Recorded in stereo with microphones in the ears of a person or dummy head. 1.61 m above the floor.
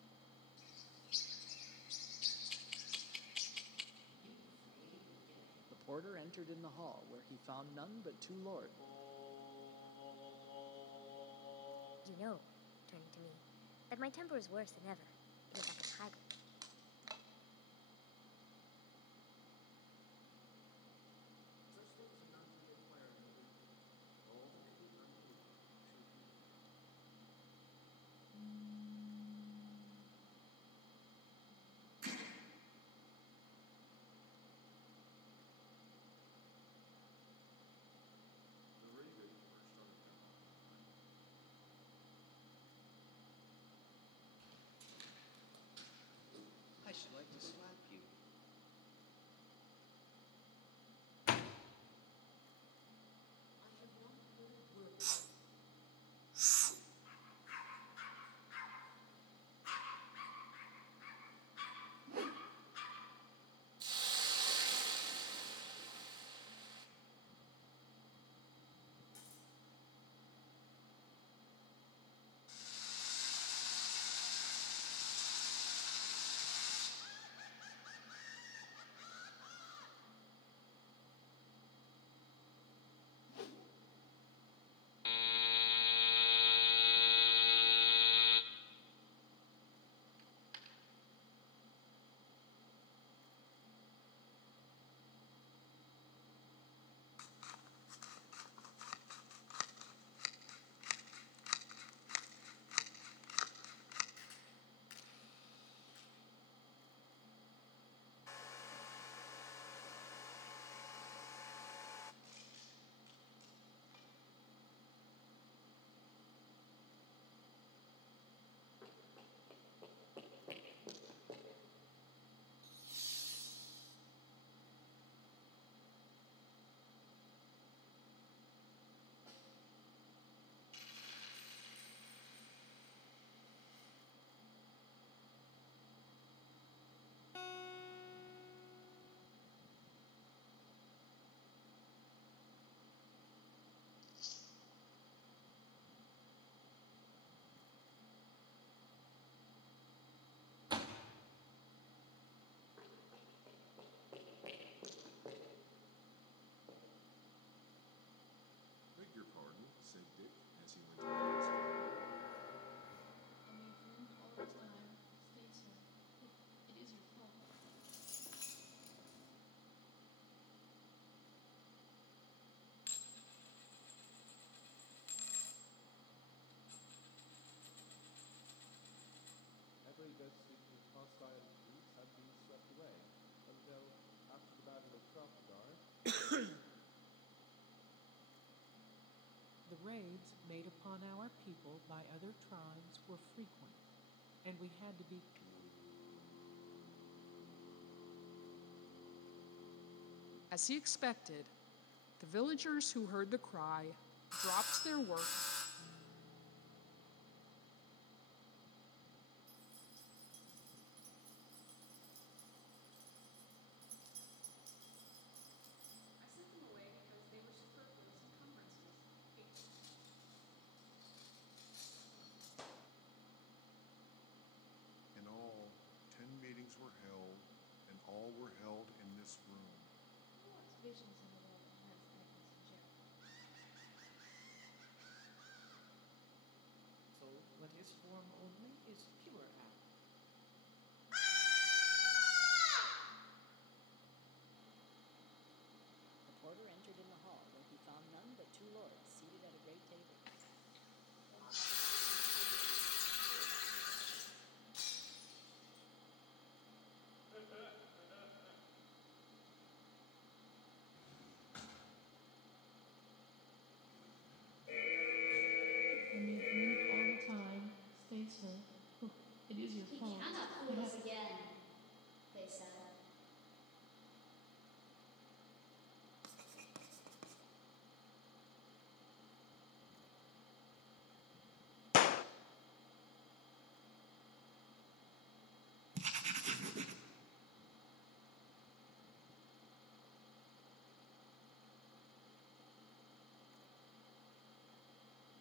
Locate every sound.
0.6 s a bird: 85° left, 7 m
2.5 s ticking: 5° right (ahead or behind), 1.8 m
4.0 s a woman speaking: 50° right (ahead or behind), 9 m
5.7 s a man speaking: 20° right (ahead or behind), 0.9 m
8.8 s singing: 55° left (ahead or behind), 4.5 m
12.1 s a woman speaking: 70° left (ahead or behind), 0.5 m
15.5 s crushing: 20° right (ahead or behind), 0.8 m
21.7 s a man speaking: 70° left (ahead or behind), 5.5 m
28.3 s a pop: 15° left (ahead or behind), 3 m
32.0 s hammering: 55° right (ahead or behind), 8 m
38.8 s a man speaking: 85° right, 2.5 m
44.4 s footsteps: 55° right (ahead or behind), 3 m; by 47.6 s 50° right (ahead or behind), 4.5 m
46.8 s a man speaking: 50° left (ahead or behind), 3 m
51.3 s a door slam: 50° left (ahead or behind), 0.9 m
53.6 s a woman speaking: 80° left, 6 m
55.0 s a whoosh: 80° right, 0.6 m
57.0 s a dog barking: 65° left (ahead or behind), 8 m
62.1 s a whoosh: 50° right (ahead or behind), 0.7 m
63.8 s a hiss: 25° right (ahead or behind), 1.7 m
69.2 s cutlery clinking: 20° left (ahead or behind), 3 m
72.5 s a drill: 70° left (ahead or behind), 9 m
77.0 s laughter: 75° left (ahead or behind), 10 m
83.3 s a whoosh: 60° left (ahead or behind), 1.7 m
85.0 s a buzzer: 20° left (ahead or behind), 1.1 m
90.2 s a dropped coin: 45° right (ahead or behind), 2 m
97.2 s scissors: 60° left (ahead or behind), 1.0 m
104.2 s a camera shutter: 70° left (ahead or behind), 7.5 m
108.3 s a hair dryer: 15° left (ahead or behind), 0.8 m
112.2 s crushing: 15° right (ahead or behind), 6.5 m
118.8 s running footsteps: 5° left (ahead or behind), 5 m; by 121.5 s 30° right (ahead or behind), 5 m
122.6 s laughter: 15° right (ahead or behind), 3 m
129.3 s a snare drum: 15° right (ahead or behind), 4.5 m
130.7 s a dropped coin: 30° right (ahead or behind), 7.5 m
137.3 s a guitar: 10° left (ahead or behind), 1.8 m
144.0 s chewing: 20° left (ahead or behind), 1.8 m
150.7 s a door slam: 25° right (ahead or behind), 1.6 m
152.8 s running footsteps: 10° right (ahead or behind), 6.5 m; by 156.8 s 25° right (ahead or behind), 5.5 m
158.9 s a man speaking: 75° right (ahead or behind), 1.7 m
161.0 s a bell: 25° left (ahead or behind), 2.5 m
163.4 s a woman speaking: 30° left (ahead or behind), 4 m
167.4 s keys jangling: 20° left (ahead or behind), 2 m
172.9 s dishes clattering: 10° left (ahead or behind), 1.3 m
179.8 s a man speaking: 35° left (ahead or behind), 1.1 m
186.1 s a cough: 55° right (ahead or behind), 0.7 m
189.7 s a woman speaking: 30° right (ahead or behind), 0.7 m
195.3 s singing: 45° left (ahead or behind), 1.7 m
200.5 s a woman speaking: 60° left (ahead or behind), 0.5 m
204.3 s a doorbell: centre (ahead or behind), 3 m
205.8 s a piano: 70° left (ahead or behind), 3.5 m
209.5 s keys jangling: 30° right (ahead or behind), 5 m
216.2 s a woman speaking: 60° right (ahead or behind), 3.5 m
219.5 s cutlery clinking: 20° left (ahead or behind), 4 m
222.6 s a gunshot: centre (ahead or behind), 0.9 m
225.2 s a man speaking: 55° left (ahead or behind), 1.2 m
230.4 s a woman speaking: 55° left (ahead or behind), 3 m
233.2 s laughter: 70° right (ahead or behind), 5 m
237.1 s a man speaking: 45° right (ahead or behind), 1.9 m
241.1 s a scream: 70° left (ahead or behind), 7 m
246.3 s a man speaking: 35° right (ahead or behind), 0.9 m
250.3 s a running tap: 65° left (ahead or behind), 5.5 m
254.7 s breaking glass: 70° left (ahead or behind), 5.5 m
257.3 s laughter: centre (ahead or behind), 9.5 m
260.9 s a drawer: 10° left (ahead or behind), 8 m
264.7 s an alarm: 65° left (ahead or behind), 6 m
266.1 s a woman speaking: 35° right (ahead or behind), 1.6 m
269.9 s a woman speaking: 45° right (ahead or behind), 7.5 m
276.2 s writing: 60° right (ahead or behind), 1.4 m
281.9 s a gunshot: 45° left (ahead or behind), 0.5 m
285.9 s writing: 40° right (ahead or behind), 1.2 m